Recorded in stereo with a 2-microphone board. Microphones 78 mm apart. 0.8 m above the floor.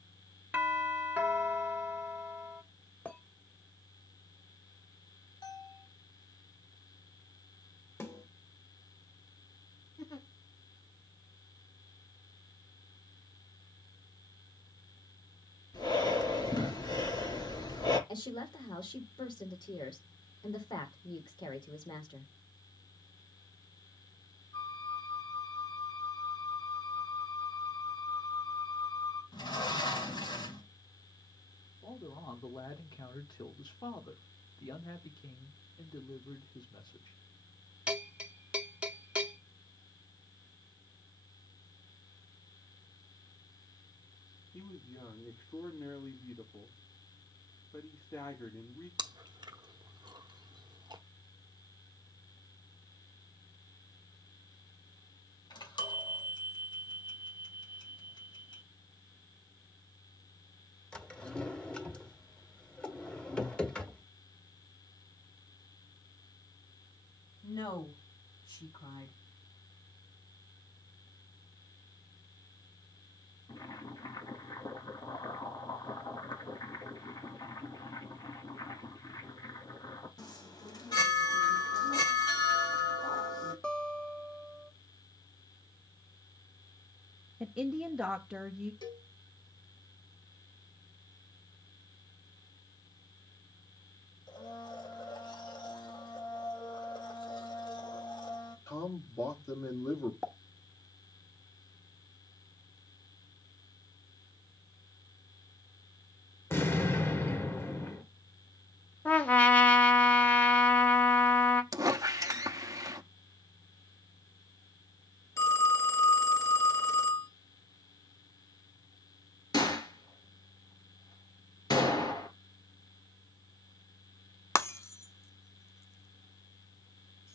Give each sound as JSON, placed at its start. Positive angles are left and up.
{"t": 0.5, "sound": "a doorbell", "side_deg": -20, "distance_m": 1.8}
{"t": 3.0, "sound": "a clink", "side_deg": 25, "distance_m": 1.7}
{"t": 5.4, "sound": "a bell", "side_deg": 70, "distance_m": 4.5}
{"t": 8.0, "sound": "a snare drum", "side_deg": 35, "distance_m": 1.7}
{"t": 10.0, "sound": "a giggle", "side_deg": 55, "distance_m": 1.6}
{"t": 15.7, "sound": "breathing", "side_deg": 70, "distance_m": 4.0}
{"t": 18.1, "sound": "a woman speaking", "side_deg": 75, "distance_m": 3.0}
{"t": 24.5, "sound": "a flute", "side_deg": 80, "distance_m": 5.0}
{"t": 29.3, "sound": "a sliding door", "side_deg": 70, "distance_m": 6.5}
{"t": 31.8, "sound": "a man speaking", "side_deg": 70, "distance_m": 1.7}
{"t": 37.9, "sound": "a bell", "side_deg": -15, "distance_m": 1.5}
{"t": 44.5, "sound": "a man speaking", "side_deg": 45, "distance_m": 1.9}
{"t": 49.0, "sound": "chewing", "side_deg": -65, "distance_m": 0.9}
{"t": 55.5, "sound": "a chime", "side_deg": 75, "distance_m": 2.5}
{"t": 60.9, "sound": "a drawer", "side_deg": 15, "distance_m": 1.6}
{"t": 67.4, "sound": "a woman speaking", "side_deg": 80, "distance_m": 5.5}
{"t": 73.5, "sound": "boiling", "side_deg": 65, "distance_m": 2.5}
{"t": 80.2, "sound": "a chime", "side_deg": 60, "distance_m": 3.0}
{"t": 83.6, "sound": "a guitar", "side_deg": 10, "distance_m": 1.7}
{"t": 87.4, "sound": "a woman speaking", "side_deg": -10, "distance_m": 1.2}
{"t": 88.8, "sound": "a cowbell", "side_deg": 65, "distance_m": 2.0}
{"t": 94.3, "sound": "a blender", "side_deg": 75, "distance_m": 2.0}
{"t": 98.7, "sound": "a man speaking", "side_deg": 45, "distance_m": 2.0}
{"t": 100.2, "sound": "a pop", "side_deg": -10, "distance_m": 1.2}
{"t": 106.5, "sound": "an explosion", "side_deg": 35, "distance_m": 2.0}
{"t": 109.0, "sound": "a trumpet", "side_deg": 20, "distance_m": 1.1}
{"t": 111.7, "sound": "a squeak", "side_deg": -50, "distance_m": 0.9}
{"t": 115.4, "sound": "a phone ringing", "side_deg": 40, "distance_m": 1.4}
{"t": 119.5, "sound": "a gunshot", "side_deg": 65, "distance_m": 3.0}
{"t": 124.5, "sound": "breaking glass", "side_deg": 35, "distance_m": 0.5}